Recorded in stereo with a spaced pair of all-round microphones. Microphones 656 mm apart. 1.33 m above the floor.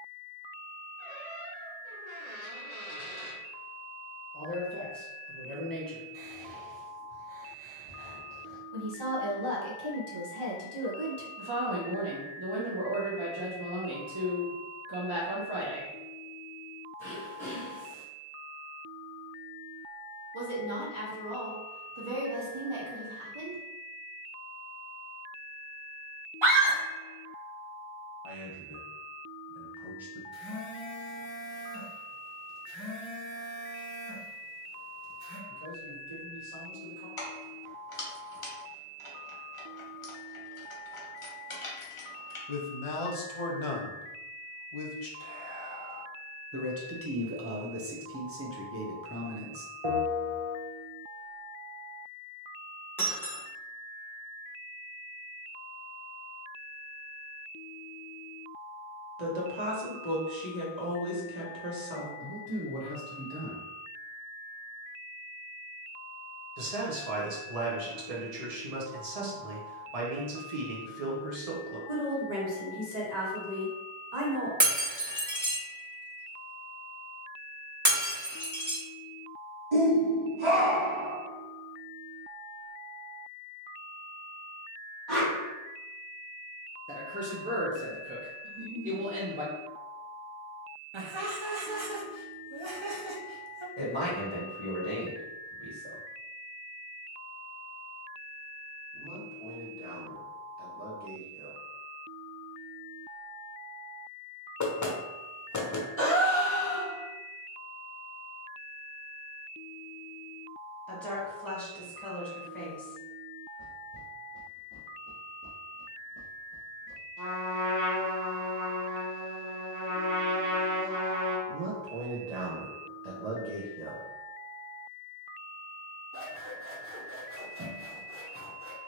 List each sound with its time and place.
1.0 s a squeak: 10° right (ahead or behind), 1.8 m
4.3 s a man speaking: centre (ahead or behind), 1.3 m
6.1 s whispering: 45° right (ahead or behind), 1.3 m
8.7 s a woman speaking: 40° right (ahead or behind), 0.9 m
11.4 s a woman speaking: 40° right (ahead or behind), 0.7 m
17.0 s throat clearing: 65° right (ahead or behind), 1.7 m
20.3 s a woman speaking: 45° right (ahead or behind), 1.5 m
26.4 s a scream: 45° right (ahead or behind), 1.6 m
28.2 s a man speaking: 5° right (ahead or behind), 0.9 m
30.3 s a phone buzzing: centre (ahead or behind), 1.7 m
35.5 s a man speaking: 50° right (ahead or behind), 1.9 m
37.2 s keys jangling: 50° left (ahead or behind), 0.8 m
42.5 s a man speaking: 65° left (ahead or behind), 0.7 m
45.2 s whispering: 30° right (ahead or behind), 1.6 m
46.5 s a man speaking: 20° right (ahead or behind), 0.6 m
49.8 s a bell: 55° right (ahead or behind), 0.8 m
53.0 s breaking glass: 5° left (ahead or behind), 1.3 m
59.2 s a woman speaking: 85° right, 1.1 m
62.2 s a man speaking: 70° right (ahead or behind), 1.7 m
66.6 s a man speaking: 65° right (ahead or behind), 0.9 m
71.9 s a woman speaking: 80° right, 1.2 m
74.6 s breaking glass: 25° right (ahead or behind), 1.0 m
79.7 s a shout: 45° right (ahead or behind), 1.1 m
85.1 s a whoosh: 55° right (ahead or behind), 2.0 m
86.9 s a man speaking: 15° right (ahead or behind), 0.6 m
88.4 s a giggle: 20° right (ahead or behind), 1.2 m
90.9 s laughter: 45° right (ahead or behind), 0.7 m
93.8 s a man speaking: 50° right (ahead or behind), 1.9 m
98.9 s a man speaking: 15° right (ahead or behind), 1.3 m
104.6 s knocking: 30° left (ahead or behind), 0.5 m
106.0 s a gasp: 20° right (ahead or behind), 1.4 m
110.9 s a woman speaking: centre (ahead or behind), 1.3 m
113.6 s footsteps: 15° right (ahead or behind), 1.6 m; by 117.0 s 20° right (ahead or behind), 1.7 m
117.2 s a trumpet: 30° right (ahead or behind), 0.7 m
121.5 s a man speaking: 75° right (ahead or behind), 0.7 m
126.1 s scissors: 20° right (ahead or behind), 0.7 m